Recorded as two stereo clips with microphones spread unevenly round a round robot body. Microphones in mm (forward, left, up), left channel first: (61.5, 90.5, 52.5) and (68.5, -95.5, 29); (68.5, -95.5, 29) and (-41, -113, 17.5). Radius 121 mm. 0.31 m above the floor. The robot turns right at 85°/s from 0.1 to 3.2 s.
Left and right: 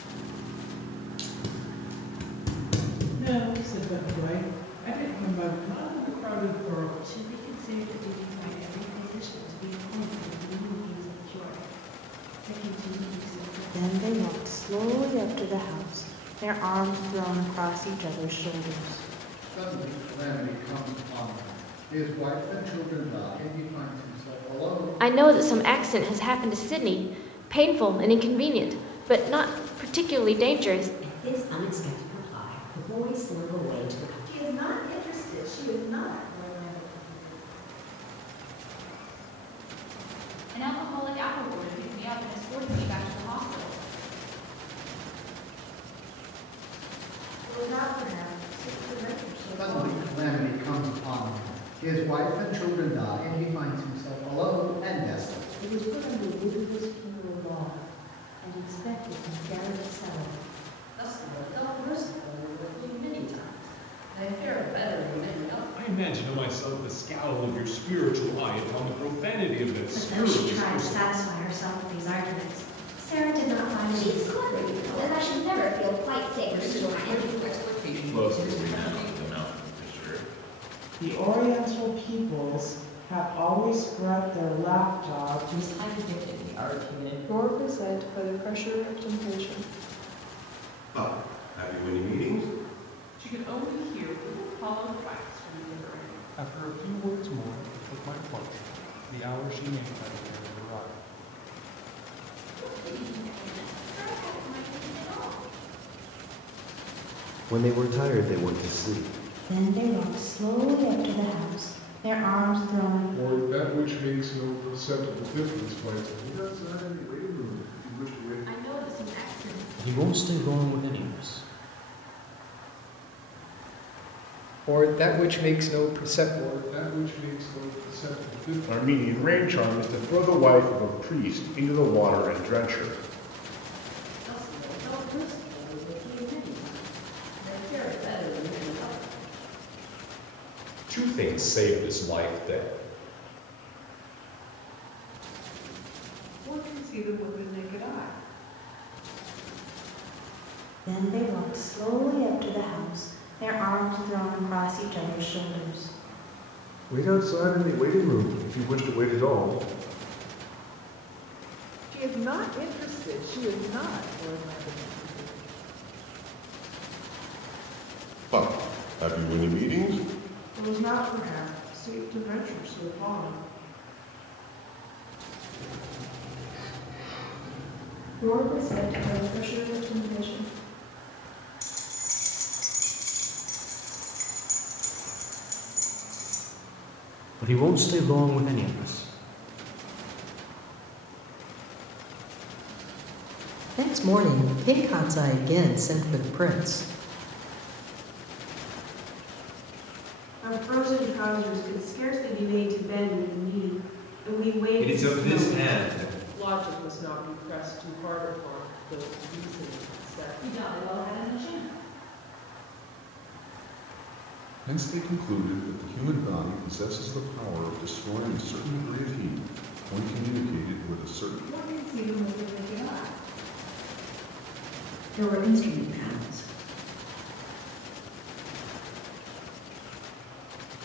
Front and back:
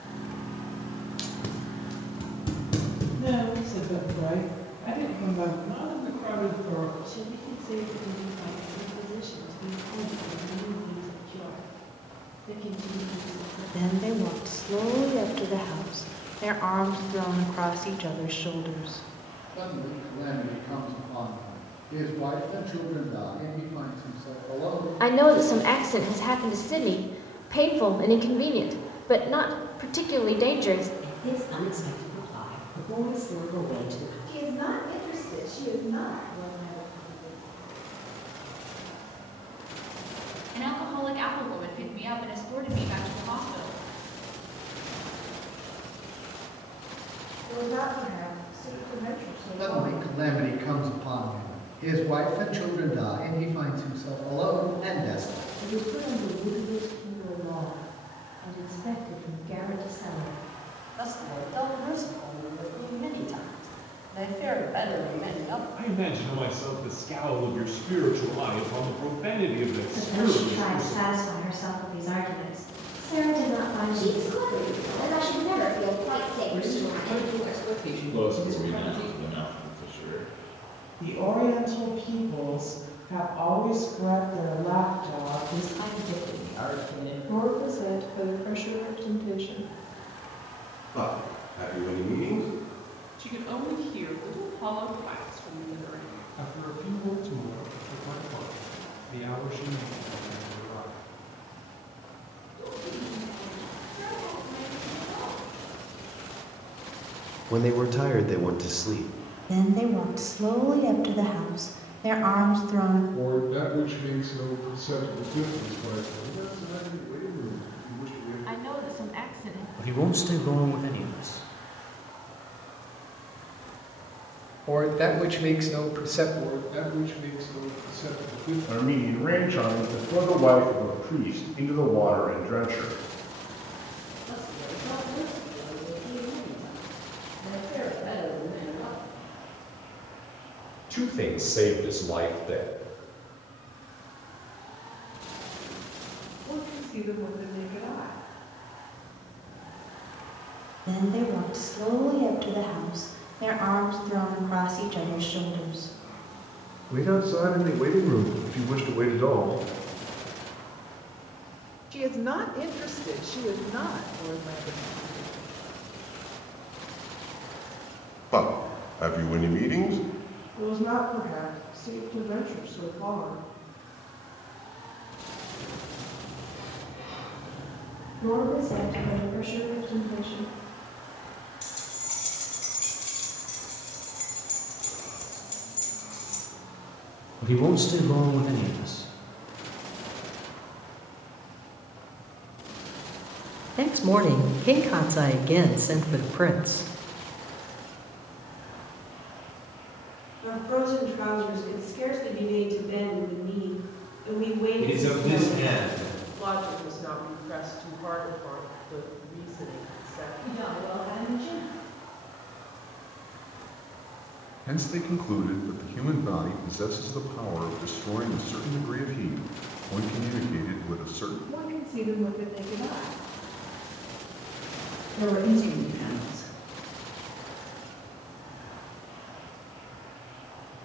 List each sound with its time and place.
1.2 s tape being pulled: 85° right, 1.6 m; by 4.2 s 85° left, 1.6 m
3.2 s a woman speaking: 45° left, 5 m
5.6 s a woman speaking: 175° right, 2.5 m
7.0 s a woman speaking: 70° left, 3.5 m
13.7 s a woman speaking: 70° right, 1.0 m
19.6 s a man speaking: 65° left, 4.5 m
25.0 s a woman speaking: 20° right, 0.9 m
31.0 s a woman speaking: 40° left, 4.5 m
34.3 s a woman speaking: 75° left, 4 m
40.5 s a woman speaking: 165° left, 2.5 m
42.7 s an explosion: 80° left, 1.8 m
47.5 s a woman speaking: 90° left, 3.5 m
49.6 s a man speaking: 165° left, 2.5 m
55.6 s a woman speaking: 145° left, 2 m
61.0 s a man speaking: 115° right, 3 m
65.8 s a man speaking: 120° left, 1.7 m
70.0 s a woman speaking: 70° left, 3 m
73.9 s a woman speaking: 35° left, 5 m
76.5 s a man speaking: 55° left, 3.5 m
78.1 s a man speaking: 5° left, 4 m
81.0 s a woman speaking: 45° left, 5 m
85.5 s a man speaking: 30° right, 2.5 m
87.3 s a woman speaking: 25° left, 2 m
90.9 s a man speaking: 80° left, 3.5 m
93.2 s a woman speaking: 165° right, 2 m
96.4 s a man speaking: 25° left, 1.7 m
102.6 s a woman speaking: 15° left, 5 m
107.5 s a man speaking: 115° right, 0.9 m
109.5 s a woman speaking: 135° right, 1.7 m
113.1 s a man speaking: 55° left, 4.5 m
116.2 s a man speaking: 20° left, 4 m
118.5 s a woman speaking: 100° right, 2.5 m
119.8 s a man speaking: 55° right, 1.1 m
124.7 s a man speaking: 110° left, 1.0 m
126.4 s a man speaking: 160° left, 2 m
128.7 s a man speaking: 80° left, 1.1 m
134.3 s a man speaking: 75° left, 2.5 m
140.9 s a man speaking: 90° left, 1.9 m
146.4 s a woman speaking: 45° left, 3 m
150.9 s a woman speaking: 175° left, 1.9 m
156.9 s a man speaking: 150° left, 1.0 m
161.9 s a woman speaking: 120° right, 0.9 m
168.3 s a man speaking: 55° right, 1.4 m
170.6 s a woman speaking: 70° left, 2.5 m
175.5 s a sliding door: straight ahead, 2.5 m
178.2 s a woman speaking: 30° left, 5 m
181.6 s keys jangling: 15° left, 2 m
187.4 s a man speaking: 15° left, 1.0 m
193.8 s a woman speaking: 125° right, 0.9 m
200.4 s a woman speaking: 20° left, 4.5 m
204.8 s a man speaking: 60° left, 4 m
206.4 s a woman speaking: 115° left, 1.4 m
210.4 s a woman speaking: 45° left, 3 m
214.7 s a man speaking: 65° right, 1.1 m
221.5 s a woman speaking: 150° left, 3 m
225.2 s a woman speaking: 85° left, 3.5 m